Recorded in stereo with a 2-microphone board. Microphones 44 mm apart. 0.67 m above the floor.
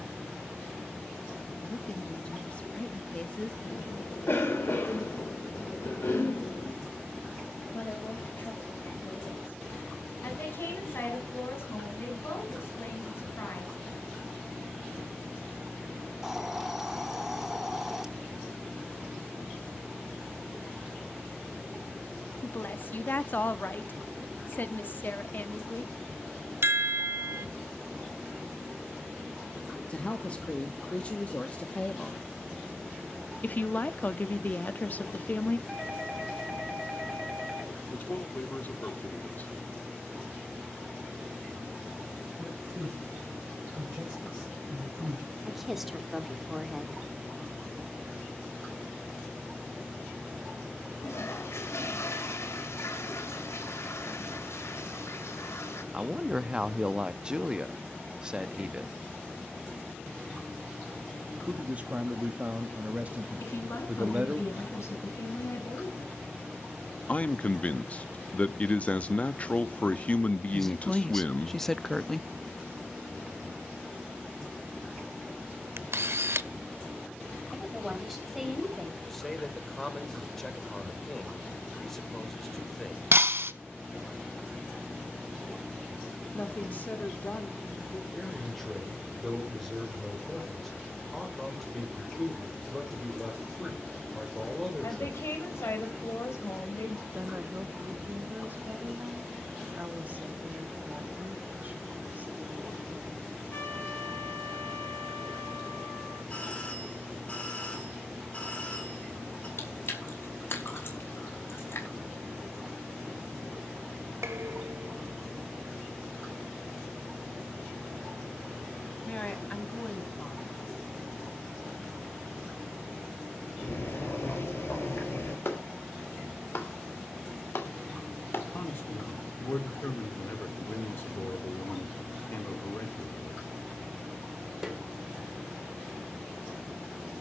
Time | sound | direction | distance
1.6 | a woman speaking | 30° left (ahead or behind) | 0.9 m
3.6 | a cough | 65° left (ahead or behind) | 2 m
7.7 | a woman speaking | 55° left (ahead or behind) | 3.5 m
10.2 | a woman speaking | 55° left (ahead or behind) | 6.5 m
16.1 | a hiss | 10° right (ahead or behind) | 1.2 m
22.4 | a woman speaking | 45° left (ahead or behind) | 0.9 m
26.6 | a chime | 60° right (ahead or behind) | 1.0 m
29.9 | a woman speaking | 30° left (ahead or behind) | 1.0 m
33.4 | a woman speaking | 40° left (ahead or behind) | 0.7 m
35.7 | a doorbell | 15° right (ahead or behind) | 3 m
37.9 | a man speaking | 40° left (ahead or behind) | 1.2 m
42.4 | a man speaking | 30° right (ahead or behind) | 3 m
45.5 | a woman speaking | 5° right (ahead or behind) | 1.2 m
51.0 | a toilet flushing | 80° left | 1.8 m
55.9 | a woman speaking | 20° right (ahead or behind) | 0.6 m
61.5 | a man speaking | 35° right (ahead or behind) | 0.8 m
63.4 | a woman speaking | 80° left | 5.5 m
67.1 | a man speaking | 30° left (ahead or behind) | 0.6 m
70.5 | a woman speaking | 10° left (ahead or behind) | 0.5 m
75.8 | a camera shutter | 65° right (ahead or behind) | 0.7 m
77.5 | a woman speaking | 5° right (ahead or behind) | 4.5 m
79.0 | a man speaking | 5° left (ahead or behind) | 2.5 m
83.1 | breaking glass | 60° right (ahead or behind) | 0.9 m
86.3 | a woman speaking | 40° left (ahead or behind) | 1.9 m
88.2 | a man speaking | 5° left (ahead or behind) | 2.5 m
94.8 | a woman speaking | 75° left (ahead or behind) | 4.5 m
97.1 | a woman speaking | 40° right (ahead or behind) | 1.1 m
103.5 | a trumpet | 70° left (ahead or behind) | 5 m
106.3 | a doorbell | 30° left (ahead or behind) | 3.5 m
109.6 | chewing | 60° left (ahead or behind) | 5 m
114.2 | dishes clattering | 80° right | 1.5 m
119.0 | a woman speaking | 30° left (ahead or behind) | 3.5 m
123.6 | boiling | 65° left (ahead or behind) | 6 m
125.5 | a clap | 60° left (ahead or behind) | 2 m
128.5 | a man speaking | 55° left (ahead or behind) | 1.8 m
134.6 | a snare drum | 15° right (ahead or behind) | 1.9 m